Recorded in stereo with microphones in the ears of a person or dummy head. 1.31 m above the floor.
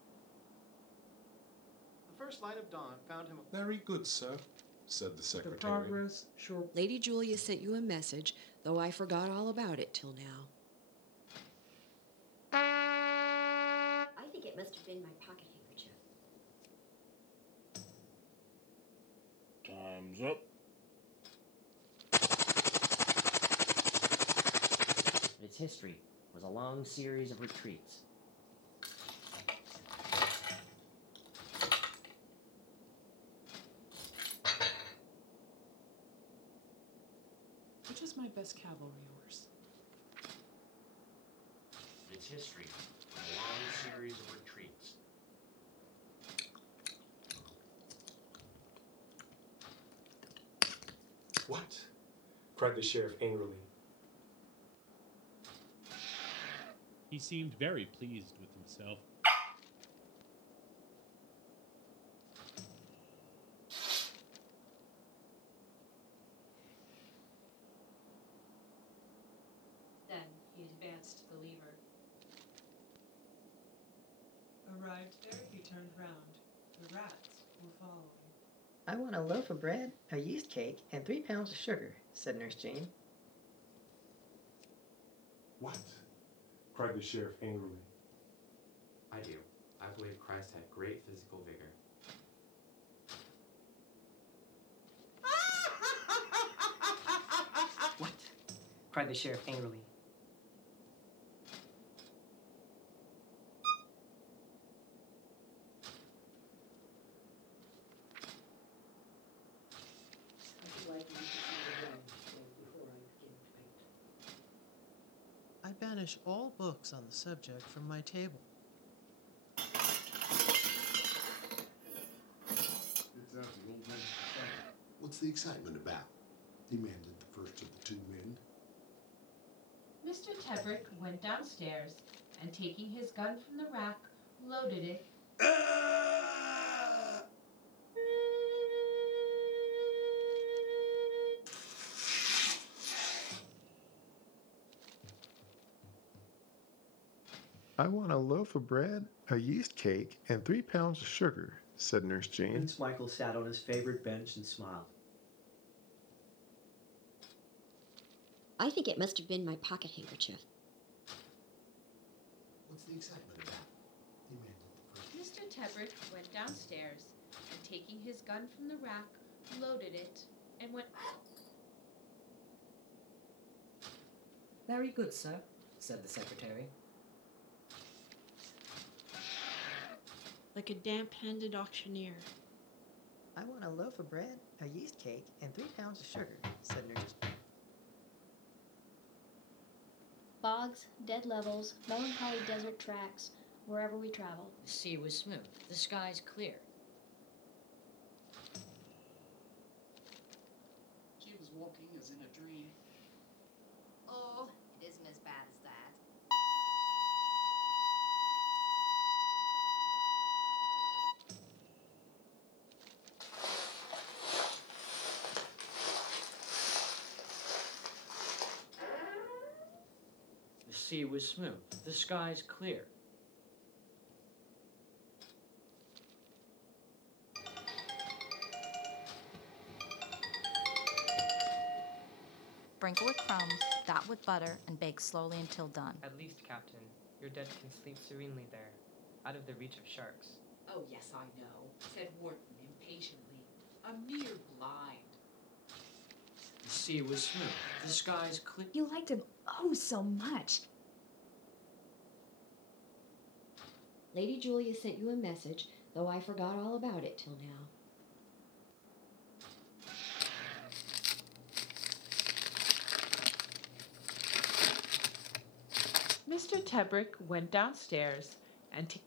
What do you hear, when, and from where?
2.1 s a man speaking: centre (ahead or behind), 3 m
3.5 s a man speaking: 20° right (ahead or behind), 1.8 m
5.3 s a woman speaking: 15° left (ahead or behind), 2.0 m
6.7 s a woman speaking: 50° right (ahead or behind), 0.7 m
12.5 s a trumpet: 60° left (ahead or behind), 1.1 m
14.2 s a woman speaking: 10° right (ahead or behind), 4 m
19.6 s a man speaking: 10° right (ahead or behind), 0.5 m
22.1 s typing on a keyboard: 10° left (ahead or behind), 0.5 m
25.4 s a man speaking: 25° left (ahead or behind), 1.0 m
28.8 s keys jangling: 20° left (ahead or behind), 2 m
34.4 s dishes clattering: 25° left (ahead or behind), 4 m
37.9 s a woman speaking: 80° right, 1.6 m
42.1 s a man speaking: 5° left (ahead or behind), 4.5 m
46.4 s chewing: 45° left (ahead or behind), 1.0 m
51.5 s a man speaking: 30° right (ahead or behind), 4 m
57.1 s a man speaking: 40° right (ahead or behind), 0.5 m
59.2 s a dog barking: 10° right (ahead or behind), 2 m
63.7 s tearing paper: 25° right (ahead or behind), 3 m
70.1 s a woman speaking: 75° left (ahead or behind), 7 m
74.7 s a woman speaking: 85° left, 7.5 m
78.9 s a man speaking: 5° right (ahead or behind), 1.9 m
85.6 s a man speaking: 35° left (ahead or behind), 3 m
89.1 s a man speaking: 60° left (ahead or behind), 4 m
95.2 s laughter: 60° left (ahead or behind), 3 m
98.0 s a man speaking: centre (ahead or behind), 2.5 m
103.6 s a violin: 70° right (ahead or behind), 0.5 m
110.6 s a man speaking: 70° left (ahead or behind), 4 m
115.6 s a woman speaking: 80° left, 0.8 m
119.6 s dishes clattering: 50° right (ahead or behind), 1.4 m
123.1 s a man speaking: 80° left, 2.5 m
125.0 s a man speaking: 85° left, 3.5 m
130.0 s a woman speaking: 25° left (ahead or behind), 7.5 m
135.4 s a shout: 75° left (ahead or behind), 3.5 m
137.9 s a flute: 35° right (ahead or behind), 4.5 m
141.5 s chopping: 80° left, 6 m
145.0 s footsteps: 25° left (ahead or behind), 2.0 m; by 148.5 s 65° left (ahead or behind), 5 m
147.8 s a man speaking: 40° left (ahead or behind), 0.6 m
152.5 s a man speaking: 15° left (ahead or behind), 2.5 m
158.6 s a woman speaking: 25° right (ahead or behind), 0.7 m
162.7 s a man speaking: 80° left, 5.5 m
165.1 s a woman speaking: 60° left (ahead or behind), 2.5 m
170.9 s a zipper: 80° left, 8 m
174.7 s a man speaking: 50° right (ahead or behind), 1.5 m
180.6 s a woman speaking: 40° left (ahead or behind), 1.2 m
183.4 s a man speaking: 80° left, 1.1 m
186.1 s knocking: 30° left (ahead or behind), 5 m
190.4 s a woman speaking: 30° left (ahead or behind), 2.5 m
194.6 s a man speaking: 60° left (ahead or behind), 1.7 m
201.2 s a woman speaking: 30° left (ahead or behind), 7.5 m
204.1 s a woman speaking: 85° left, 3 m
206.3 s a violin: 20° left (ahead or behind), 0.5 m
213.2 s footsteps: 10° left (ahead or behind), 3 m; by 218.6 s 70° left (ahead or behind), 4 m
218.8 s a squeak: 55° left (ahead or behind), 5.5 m
220.7 s a man speaking: 10° right (ahead or behind), 2 m
227.3 s a ringtone: 5° left (ahead or behind), 2 m
232.8 s a woman speaking: 65° left (ahead or behind), 0.5 m
236.0 s a man speaking: 10° right (ahead or behind), 1.8 m
240.7 s a woman speaking: 70° left (ahead or behind), 5.5 m
246.6 s a man speaking: 80° left, 2.5 m
248.7 s a woman speaking: 15° left (ahead or behind), 1.5 m
254.1 s a woman speaking: 35° left (ahead or behind), 1.4 m
260.2 s crumpling: 50° left (ahead or behind), 0.6 m
266.3 s a woman speaking: 25° left (ahead or behind), 1.1 m